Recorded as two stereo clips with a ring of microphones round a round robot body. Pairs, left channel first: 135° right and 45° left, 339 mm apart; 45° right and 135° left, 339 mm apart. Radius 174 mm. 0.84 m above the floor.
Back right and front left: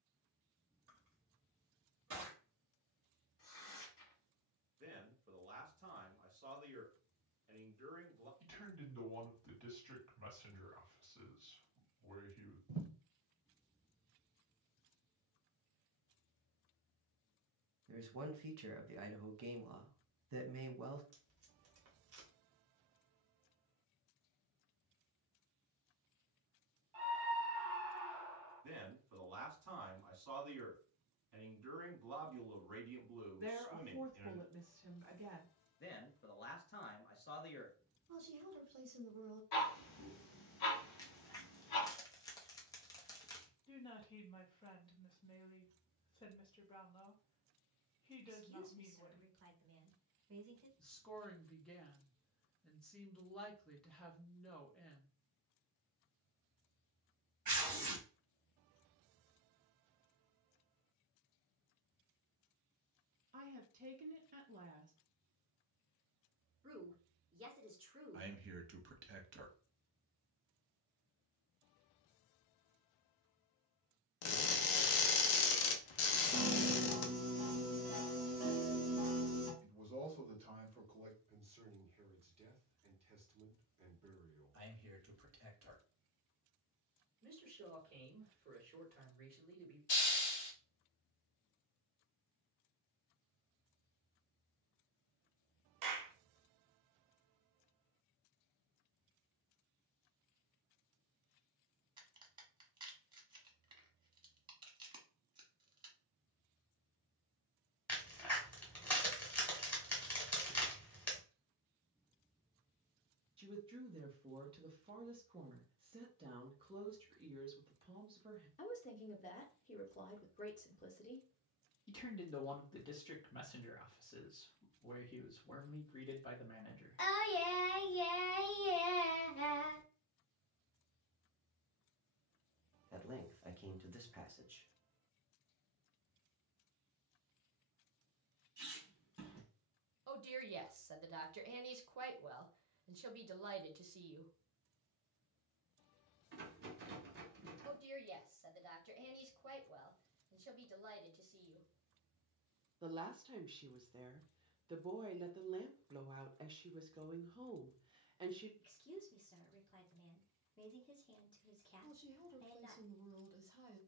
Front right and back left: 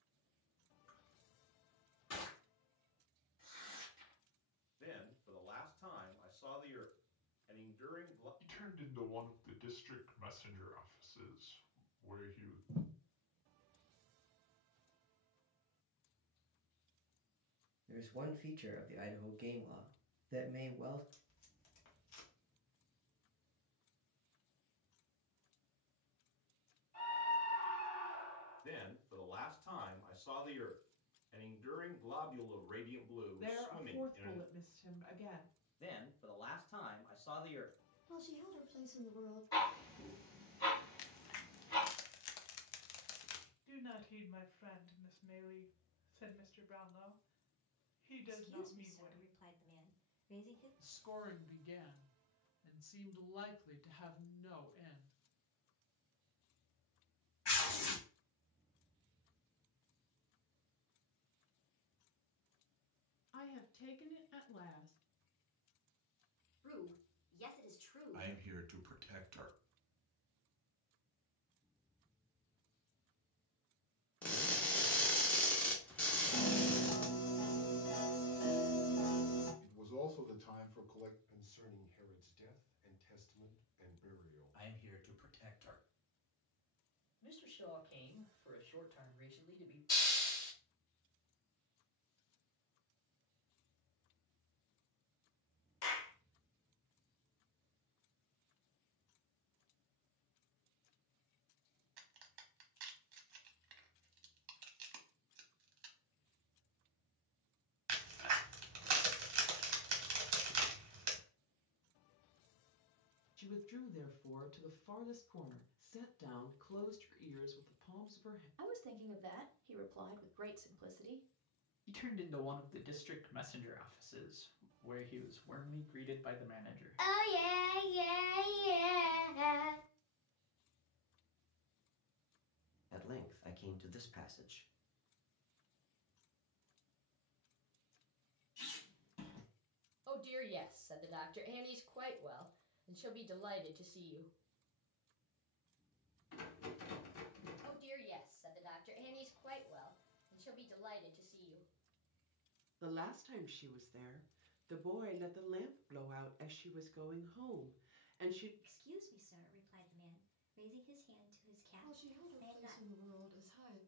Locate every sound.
0.9 s crushing: 5° left, 1.6 m
3.4 s tearing paper: 155° right, 1.3 m
4.8 s a man speaking: 5° right, 1.1 m
8.4 s a man speaking: 25° right, 2 m
12.7 s a thud: 35° left, 0.9 m
17.9 s a man speaking: 75° left, 0.8 m
21.1 s tape being pulled: 5° right, 1.1 m
26.9 s a scream: 20° left, 2 m
28.6 s a man speaking: 10° left, 2 m
33.4 s a woman speaking: 35° right, 1.8 m
35.8 s a man speaking: 105° right, 0.7 m
38.1 s a woman speaking: straight ahead, 1.2 m
39.5 s ticking: 125° right, 0.8 m
41.0 s a crack: 55° right, 0.6 m
43.7 s a woman speaking: 60° right, 1.1 m
48.2 s a woman speaking: 15° left, 1.1 m
50.8 s a woman speaking: 50° right, 0.9 m
57.5 s tearing paper: 20° right, 2 m
63.3 s a woman speaking: 10° right, 0.8 m
66.6 s a woman speaking: 30° right, 2 m
68.1 s a man speaking: 100° left, 0.7 m
74.2 s crushing: 130° right, 0.5 m
76.3 s a piano: 10° left, 1.4 m
79.6 s a man speaking: 30° right, 1.7 m
81.3 s a man speaking: 30° right, 1.4 m
84.5 s a man speaking: 5° right, 1.4 m
87.2 s a man speaking: 20° right, 2 m
89.9 s a hiss: 125° right, 1.1 m
95.8 s a clap: 10° left, 0.8 m
102.0 s a crack: 120° left, 0.8 m
107.9 s a crack: 140° left, 0.9 m
113.4 s a woman speaking: 30° right, 0.9 m
118.6 s a woman speaking: 160° left, 0.7 m
121.9 s a man speaking: 60° right, 1.3 m
127.0 s singing: 75° right, 0.7 m
132.9 s a man speaking: 35° right, 0.8 m
138.6 s a squeak: 15° right, 2 m
140.1 s a woman speaking: 65° left, 0.7 m
146.3 s a rattle: 10° right, 0.6 m
147.6 s a woman speaking: 10° left, 1.5 m
152.8 s a woman speaking: 110° left, 0.5 m
158.6 s a woman speaking: 160° left, 0.8 m
161.8 s a woman speaking: 125° left, 0.8 m